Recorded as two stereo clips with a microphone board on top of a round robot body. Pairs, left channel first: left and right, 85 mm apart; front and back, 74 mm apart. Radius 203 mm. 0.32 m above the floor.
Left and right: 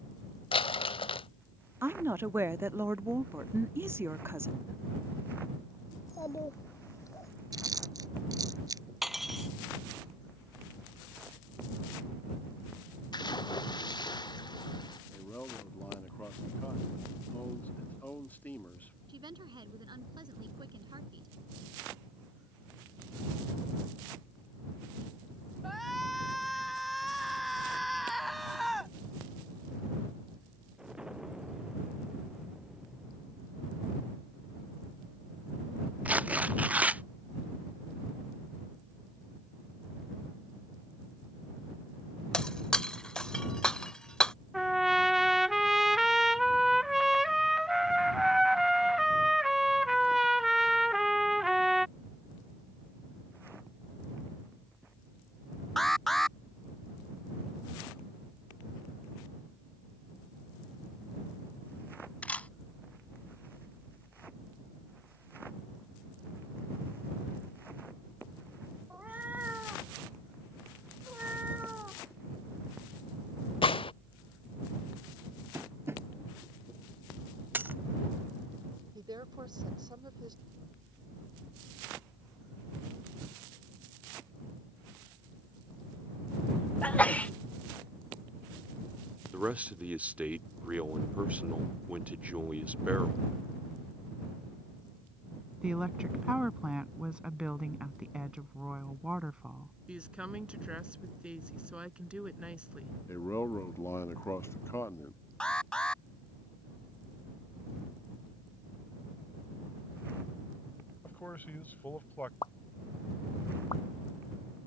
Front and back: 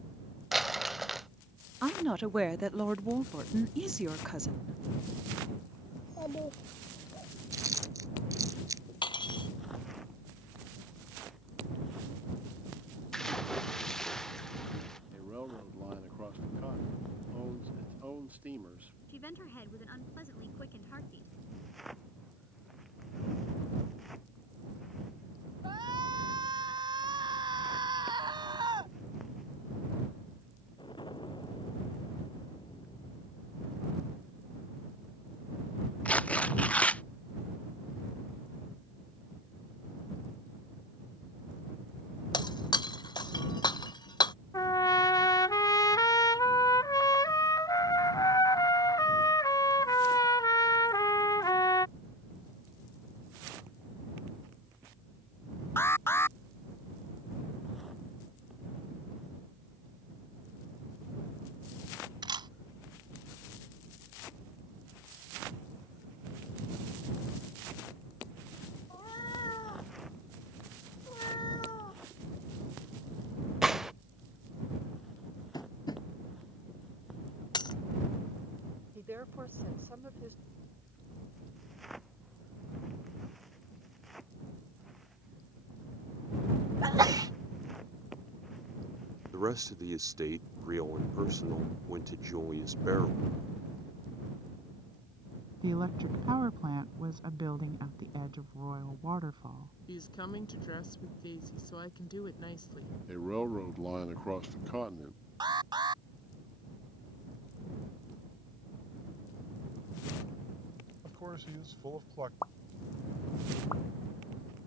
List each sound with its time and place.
0.5 s crumpling: 95° left
1.8 s a woman speaking: 105° right
6.0 s a child speaking: 35° left
7.5 s chewing: 135° right
9.0 s cutlery clinking: 5° right
13.1 s a splash: 85° left
15.1 s a man speaking: 135° left
19.1 s a woman speaking: 60° right
25.6 s a shout: straight behind
30.8 s an explosion: 10° right
36.0 s tearing paper: 45° right
42.3 s breaking glass: 10° left
44.5 s a trumpet: 5° right
55.8 s an alarm: 5° left
62.2 s a camera shutter: 165° left
68.9 s a cat meowing: 20° right
73.6 s a gunshot: 95° left
75.5 s tapping: 30° right
77.5 s a dropped coin: 20° right
79.0 s a woman speaking: 120° right
86.8 s a sneeze: 160° left
89.3 s a man speaking: 160° right
95.6 s a woman speaking: 170° right
99.9 s a woman speaking: 15° right
103.1 s a man speaking: 95° left
105.4 s an alarm: 170° left
111.0 s a man speaking: 160° left
112.4 s a pop: 50° left